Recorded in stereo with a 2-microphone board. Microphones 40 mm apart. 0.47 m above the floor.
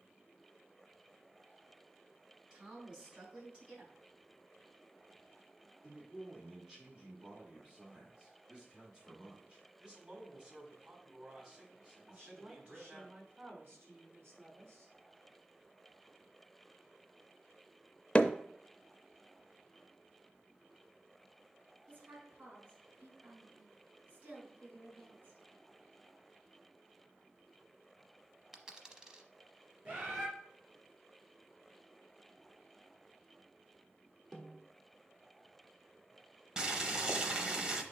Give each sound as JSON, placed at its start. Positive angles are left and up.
{"t": 2.5, "sound": "a woman speaking", "side_deg": -30, "distance_m": 3.0}
{"t": 5.8, "sound": "a man speaking", "side_deg": -20, "distance_m": 1.6}
{"t": 9.8, "sound": "a man speaking", "side_deg": -25, "distance_m": 4.0}
{"t": 12.1, "sound": "a woman speaking", "side_deg": -40, "distance_m": 4.0}
{"t": 18.1, "sound": "hammering", "side_deg": 25, "distance_m": 0.5}
{"t": 21.9, "sound": "a woman speaking", "side_deg": -35, "distance_m": 4.0}
{"t": 28.5, "sound": "a dropped coin", "side_deg": -15, "distance_m": 0.8}
{"t": 29.9, "sound": "a bird", "side_deg": -30, "distance_m": 3.0}
{"t": 34.3, "sound": "a snare drum", "side_deg": 0, "distance_m": 1.3}
{"t": 36.6, "sound": "boiling", "side_deg": -15, "distance_m": 1.2}